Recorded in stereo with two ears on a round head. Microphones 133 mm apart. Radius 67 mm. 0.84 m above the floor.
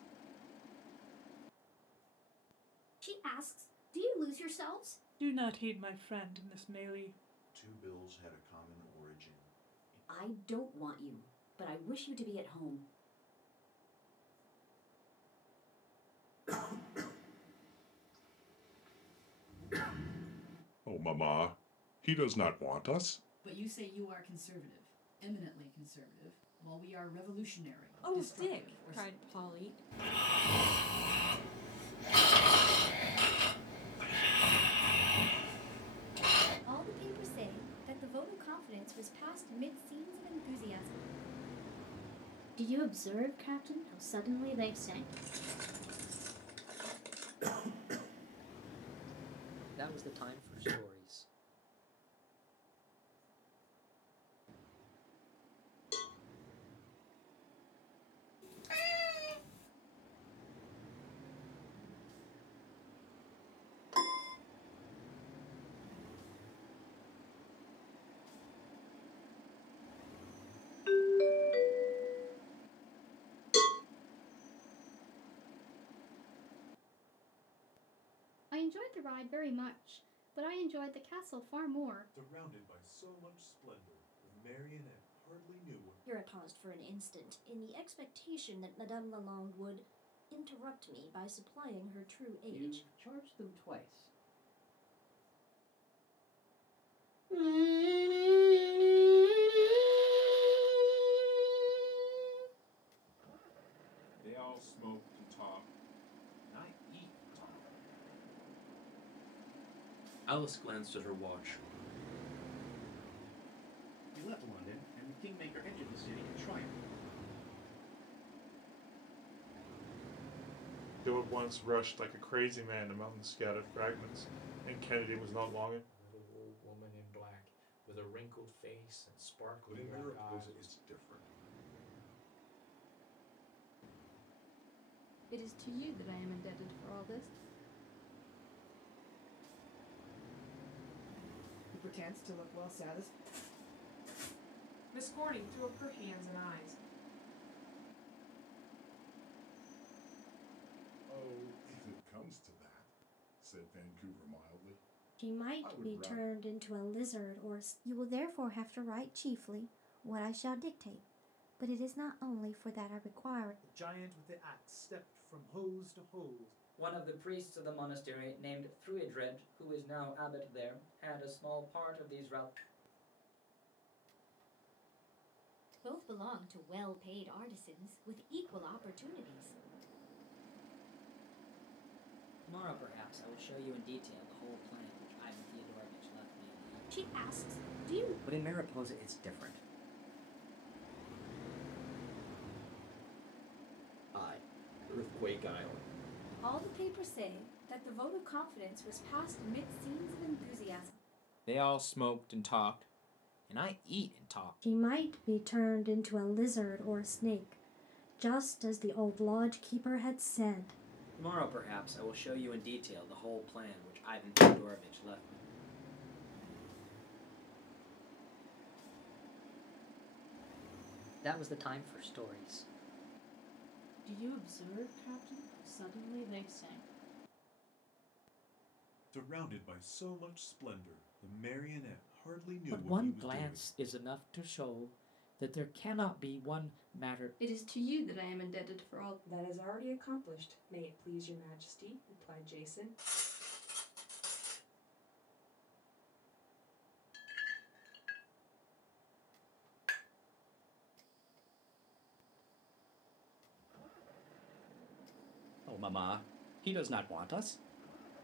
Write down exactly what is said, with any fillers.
She asks, "Do you lose yourselves?" "Do not heed my friend in this melee." Two bills had a common origin. "I don't want you, but I wish you to be at home." "Oh, Mama, he does not want us." "But you say you are conservative, eminently conservative, while we are revolutionary." "Oh, Dick!" cried Polly. All the papers say that the vote of confidence was passed amid scenes of enthusiasm. "Did you observe, Captain, how suddenly they sank?" That was the time for stories. I enjoyed the ride very much, but I enjoyed the castle far more. Surrounded by so much splendor, the marionette hardly knew what... Here I paused for an instant, in the expectation that Madame Lalande would interrupt me by supplying her true age. You charged them twice. They all smoked and talked, and I eat. Alice glanced at her watch. We left London, and the Kingmaker entered the city in triumph. Though at once rushed like a crazy man among the scattered fragments, and Kennedy was not longing. A little old woman in black, with a wrinkled face and sparkling dark eyes. It's different. It is to you that I am indebted for all this. Pretends to look well satisfied. Miss Corning threw up her hands and eyes. "Oh, if it comes to that," said Vancouver mildly. "She might be rather... turned into a lizard or a... You will therefore have to write chiefly what I shall dictate. But it is not only for that I require..." The giant with the axe stepped from hose to hose. One of the priests of the monastery, named Thruidred, who is now abbot there, had a small part of these routes. Both belong to well-paid artisans with equal opportunities. Tomorrow, perhaps, I will show you in detail the whole plan which Ivan Theodorovich left me. She asks, "Do you..." But in Mariposa, it's different. I, Earthquake Island. All the papers say that the vote of confidence was passed amid scenes of enthusiasm. They all smoked and talked, and I eat and talk. She might be turned into a lizard or a snake, just as the old lodge keeper had said. Tomorrow, perhaps, I will show you in detail the whole plan which Ivan Theodorovich left me. That was the time for stories. "Do you observe, Captain? Suddenly they sank." Surrounded by so much splendor, the marionette hardly knew but what he was doing. But one glance is enough to show that there cannot be one matter. "It is to you that I am indebted for all..." "That is already accomplished, may it please your majesty," replied Jason. "Oh, Mama, he does not want us."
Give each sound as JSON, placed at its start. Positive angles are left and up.
{"t": 3.0, "sound": "a woman speaking", "side_deg": 5, "distance_m": 1.6}
{"t": 5.2, "sound": "a woman speaking", "side_deg": -35, "distance_m": 0.6}
{"t": 7.5, "sound": "a man speaking", "side_deg": 60, "distance_m": 2.0}
{"t": 10.1, "sound": "a woman speaking", "side_deg": 35, "distance_m": 1.3}
{"t": 16.5, "sound": "a cough", "side_deg": -5, "distance_m": 1.3}
{"t": 20.9, "sound": "a man speaking", "side_deg": 40, "distance_m": 0.5}
{"t": 23.4, "sound": "a man speaking", "side_deg": 60, "distance_m": 2.5}
{"t": 28.0, "sound": "a woman speaking", "side_deg": 30, "distance_m": 0.7}
{"t": 29.9, "sound": "snoring", "side_deg": 30, "distance_m": 2.5}
{"t": 36.7, "sound": "a woman speaking", "side_deg": -50, "distance_m": 0.9}
{"t": 42.6, "sound": "a woman speaking", "side_deg": -55, "distance_m": 0.6}
{"t": 45.1, "sound": "keys jangling", "side_deg": -15, "distance_m": 1.1}
{"t": 47.4, "sound": "a cough", "side_deg": -50, "distance_m": 0.6}
{"t": 49.8, "sound": "a man speaking", "side_deg": -25, "distance_m": 0.5}
{"t": 55.9, "sound": "a cowbell", "side_deg": 40, "distance_m": 0.6}
{"t": 58.4, "sound": "a cat meowing", "side_deg": 40, "distance_m": 1.1}
{"t": 63.9, "sound": "a piano", "side_deg": -30, "distance_m": 0.7}
{"t": 70.9, "sound": "a doorbell", "side_deg": 15, "distance_m": 0.9}
{"t": 73.5, "sound": "a cowbell", "side_deg": 75, "distance_m": 1.4}
{"t": 78.5, "sound": "a woman speaking", "side_deg": -40, "distance_m": 0.6}
{"t": 82.1, "sound": "a man speaking", "side_deg": 45, "distance_m": 2.5}
{"t": 86.1, "sound": "a woman speaking", "side_deg": -30, "distance_m": 0.9}
{"t": 92.5, "sound": "a man speaking", "side_deg": 20, "distance_m": 1.2}
{"t": 97.3, "sound": "singing", "side_deg": -30, "distance_m": 1.1}
{"t": 104.2, "sound": "a man speaking", "side_deg": 65, "distance_m": 1.3}
{"t": 110.3, "sound": "a man speaking", "side_deg": 75, "distance_m": 1.3}
{"t": 114.2, "sound": "a man speaking", "side_deg": 45, "distance_m": 1.1}
{"t": 121.0, "sound": "a man speaking", "side_deg": -30, "distance_m": 0.8}
{"t": 125.9, "sound": "a man speaking", "side_deg": 65, "distance_m": 2.0}
{"t": 129.7, "sound": "a man speaking", "side_deg": 50, "distance_m": 1.8}
{"t": 135.3, "sound": "a woman speaking", "side_deg": 20, "distance_m": 0.7}
{"t": 141.7, "sound": "a woman speaking", "side_deg": 40, "distance_m": 0.8}
{"t": 143.2, "sound": "footsteps", "side_deg": 40, "distance_m": 2.5}
{"t": 144.9, "sound": "a woman speaking", "side_deg": 40, "distance_m": 3.0}
{"t": 151.1, "sound": "a man speaking", "side_deg": -20, "distance_m": 1.7}
{"t": 155.2, "sound": "a woman speaking", "side_deg": 40, "distance_m": 1.0}
{"t": 157.8, "sound": "a woman speaking", "side_deg": -20, "distance_m": 0.5}
{"t": 163.6, "sound": "a man speaking", "side_deg": -20, "distance_m": 1.1}
{"t": 166.8, "sound": "a man speaking", "side_deg": 65, "distance_m": 2.0}
{"t": 172.6, "sound": "tapping", "side_deg": 40, "distance_m": 2.0}
{"t": 175.8, "sound": "a woman speaking", "side_deg": -35, "distance_m": 0.9}
{"t": 182.5, "sound": "a man speaking", "side_deg": 35, "distance_m": 0.8}
{"t": 186.9, "sound": "a woman speaking", "side_deg": -40, "distance_m": 0.7}
{"t": 188.2, "sound": "a man speaking", "side_deg": -15, "distance_m": 0.7}
{"t": 194.1, "sound": "a man speaking", "side_deg": -50, "distance_m": 0.6}
{"t": 196.4, "sound": "a woman speaking", "side_deg": 35, "distance_m": 2.5}
{"t": 201.5, "sound": "a man speaking", "side_deg": 35, "distance_m": 0.5}
{"t": 204.6, "sound": "a woman speaking", "side_deg": 20, "distance_m": 0.5}
{"t": 211.2, "sound": "a man speaking", "side_deg": 10, "distance_m": 1.2}
{"t": 214.4, "sound": "a door slam", "side_deg": 65, "distance_m": 0.5}
{"t": 221.2, "sound": "a man speaking", "side_deg": -5, "distance_m": 0.8}
{"t": 224.1, "sound": "a woman speaking", "side_deg": 40, "distance_m": 1.2}
{"t": 229.1, "sound": "a man speaking", "side_deg": 45, "distance_m": 1.0}
{"t": 232.7, "sound": "a man speaking", "side_deg": 30, "distance_m": 0.6}
{"t": 237.4, "sound": "a woman speaking", "side_deg": 70, "distance_m": 1.7}
{"t": 239.2, "sound": "a woman speaking", "side_deg": 30, "distance_m": 2.5}
{"t": 243.0, "sound": "cutlery clinking", "side_deg": 30, "distance_m": 2.0}
{"t": 247.1, "sound": "a clink", "side_deg": 75, "distance_m": 0.6}
{"t": 249.9, "sound": "tapping", "side_deg": -25, "distance_m": 1.1}
{"t": 255.7, "sound": "a man speaking", "side_deg": -30, "distance_m": 0.5}